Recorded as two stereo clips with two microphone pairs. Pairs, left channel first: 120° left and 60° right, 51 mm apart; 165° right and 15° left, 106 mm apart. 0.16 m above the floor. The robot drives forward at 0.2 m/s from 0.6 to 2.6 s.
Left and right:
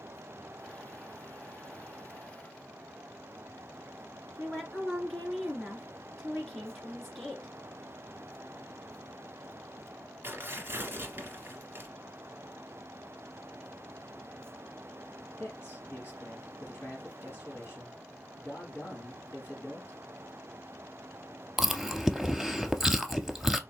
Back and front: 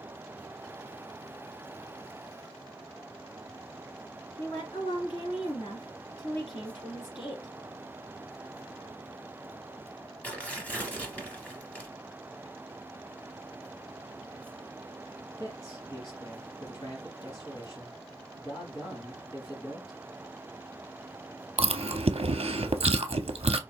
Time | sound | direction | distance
4.4 | a woman speaking | 155° right | 2 m
10.2 | tearing paper | 90° right | 1.5 m
15.4 | a man speaking | 165° left | 3 m
21.6 | chewing | 30° left | 0.5 m